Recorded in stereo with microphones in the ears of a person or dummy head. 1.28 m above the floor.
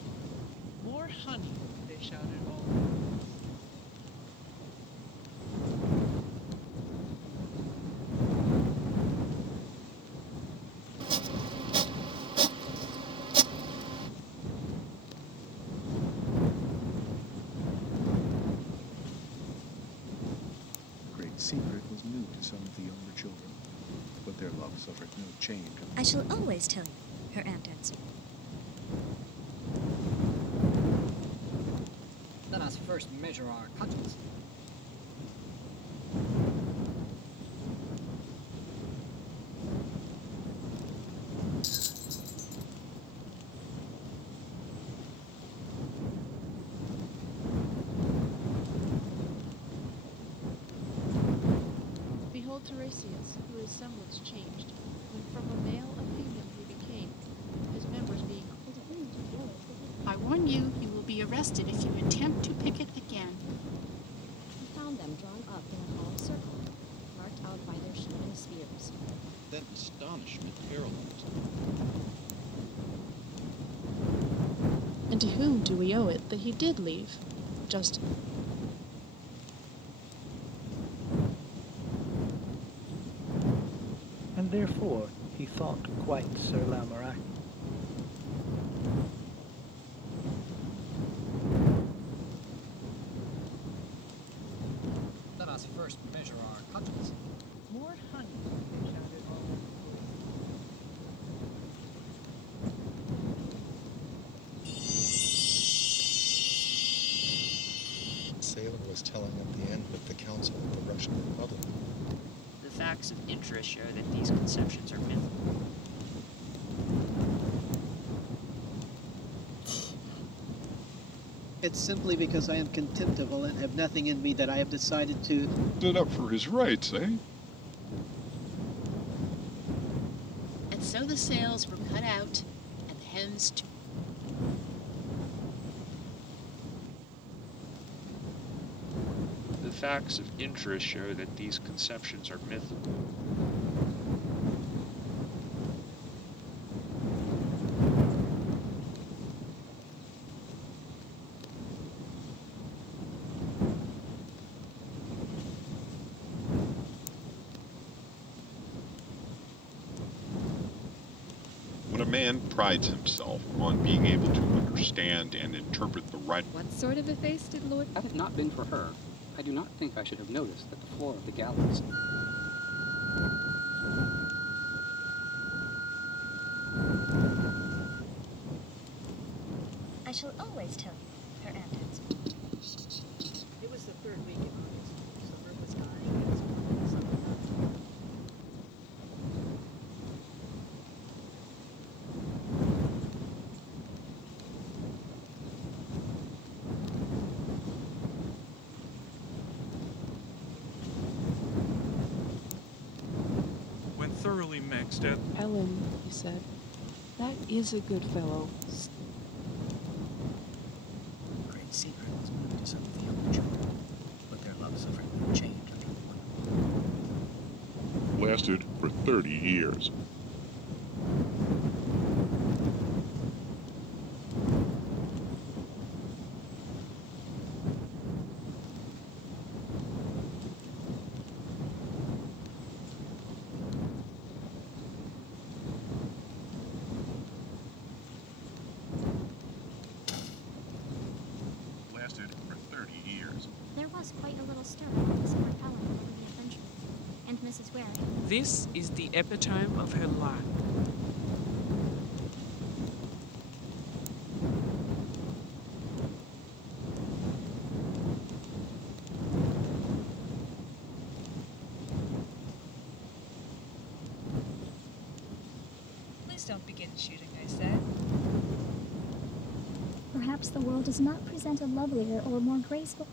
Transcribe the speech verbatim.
More honey, they shouted all around. The great secret was new to some of the younger children, but their love suffered no change. I shall always tell you, her aunt answered. Let us first measure our cudgels. Behold Tiresias, who his semblance changed, when from a male a female he became, his members being... I warn you, you will be arrested if you attempt to pick it again. He found them drawn up in a hollow circle, marked out by their shield and spears. Then astonishment paralyzed him. And to whom do we owe it that he did leave? Just... And therefore he thought quite Sir Lamorak. Let us first measure our cudgels. More honey, they shouted all over the sailor was telling at the end of the Council of the Russian Republic. The facts of interest show that these conceptions are mythical. It's simply because I am contemptible and have nothing in me that I have decided to... Stood up for his rights, eh? And so the sails were cut out, and the hems too. The facts of interest show that these conceptions are mythical. When a man prides himself on being able to understand and interpret the right... What sort of a face did Lord... Had it not been for her, I do not think I should have noticed that the floor of the gallows... I shall always tell you, her aunt answered. It was the third week in August. Summer was dying and his morning was summer. Thoroughly mixed at... Ellen, he said, that is a good fellow. The great secret was moved to some of the younger children, but their love suffered no change under the one. Lasted for thirty years. Quite a little stir when Lord Ellen over the adventure, and Missus Ware. This is the epitome of her life. Please don't begin shooting, I said. Perhaps the world does not present a lovelier or more graceful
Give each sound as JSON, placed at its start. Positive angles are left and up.
{"t": 0.8, "sound": "a woman speaking", "side_deg": 60}
{"t": 11.0, "sound": "chopping", "side_deg": -30}
{"t": 21.1, "sound": "a man speaking", "side_deg": 15}
{"t": 26.0, "sound": "a woman speaking", "side_deg": -55}
{"t": 32.5, "sound": "a man speaking", "side_deg": -60}
{"t": 41.6, "sound": "a bell", "side_deg": 70}
{"t": 52.3, "sound": "a woman speaking", "side_deg": -5}
{"t": 58.7, "sound": "a woman speaking", "side_deg": -35}
{"t": 60.1, "sound": "a woman speaking", "side_deg": 80}
{"t": 64.6, "sound": "a woman speaking", "side_deg": 25}
{"t": 69.5, "sound": "a man speaking", "side_deg": -40}
{"t": 75.1, "sound": "a woman speaking", "side_deg": -25}
{"t": 84.4, "sound": "a man speaking", "side_deg": -5}
{"t": 95.4, "sound": "a man speaking", "side_deg": -80}
{"t": 97.7, "sound": "a woman speaking", "side_deg": 50}
{"t": 104.7, "sound": "a chime", "side_deg": 85}
{"t": 108.4, "sound": "a man speaking", "side_deg": 40}
{"t": 112.6, "sound": "a man speaking", "side_deg": 85}
{"t": 119.6, "sound": "breathing", "side_deg": 30}
{"t": 121.6, "sound": "a man speaking", "side_deg": -20}
{"t": 125.8, "sound": "a man speaking", "side_deg": 0}
{"t": 130.7, "sound": "a woman speaking", "side_deg": 55}
{"t": 139.6, "sound": "a man speaking", "side_deg": -5}
{"t": 161.9, "sound": "a man speaking", "side_deg": -5}
{"t": 166.5, "sound": "a woman speaking", "side_deg": 45}
{"t": 167.9, "sound": "a man speaking", "side_deg": 30}
{"t": 171.9, "sound": "a flute", "side_deg": -10}
{"t": 180.1, "sound": "a woman speaking", "side_deg": -5}
{"t": 182.1, "sound": "writing", "side_deg": -30}
{"t": 183.6, "sound": "a man speaking", "side_deg": -50}
{"t": 204.0, "sound": "a man speaking", "side_deg": 70}
{"t": 205.3, "sound": "a woman speaking", "side_deg": 25}
{"t": 211.4, "sound": "a man speaking", "side_deg": 80}
{"t": 218.2, "sound": "a man speaking", "side_deg": -30}
{"t": 240.1, "sound": "a door slam", "side_deg": 75}
{"t": 241.9, "sound": "a man speaking", "side_deg": -60}
{"t": 243.8, "sound": "a woman speaking", "side_deg": -75}
{"t": 248.2, "sound": "a woman speaking", "side_deg": 80}
{"t": 266.3, "sound": "a woman speaking", "side_deg": 55}
{"t": 270.1, "sound": "a woman speaking", "side_deg": 15}